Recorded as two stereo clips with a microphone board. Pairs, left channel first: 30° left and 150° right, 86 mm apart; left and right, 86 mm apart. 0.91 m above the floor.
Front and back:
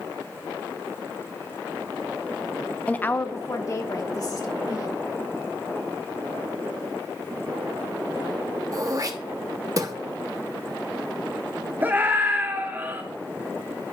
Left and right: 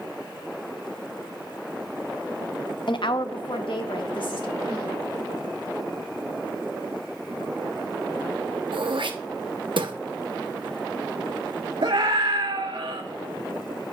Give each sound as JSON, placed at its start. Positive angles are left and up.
{"t": 2.9, "sound": "a woman speaking", "azimuth_deg": 100, "distance_m": 0.7}
{"t": 8.7, "sound": "throat clearing", "azimuth_deg": -105, "distance_m": 0.9}
{"t": 11.8, "sound": "a scream", "azimuth_deg": -85, "distance_m": 2.5}